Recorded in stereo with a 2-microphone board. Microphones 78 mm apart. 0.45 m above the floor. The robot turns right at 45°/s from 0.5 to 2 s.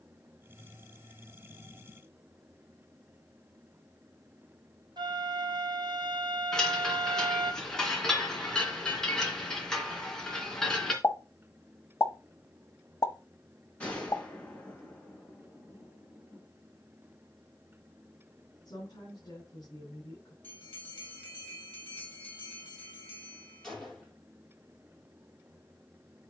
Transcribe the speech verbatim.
Sometimes death was the immediate.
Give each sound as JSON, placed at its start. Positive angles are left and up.
{"t": 5.0, "sound": "a flute", "side_deg": -70, "distance_m": 1.2}
{"t": 6.5, "sound": "a chime", "side_deg": 5, "distance_m": 2.5}
{"t": 11.0, "sound": "a pop", "side_deg": 45, "distance_m": 1.0}
{"t": 13.8, "sound": "a gunshot", "side_deg": 15, "distance_m": 3.0}
{"t": 18.6, "sound": "a woman speaking", "side_deg": 55, "distance_m": 5.5}
{"t": 20.4, "sound": "a bell", "side_deg": 25, "distance_m": 5.5}
{"t": 23.6, "sound": "a gunshot", "side_deg": 10, "distance_m": 3.5}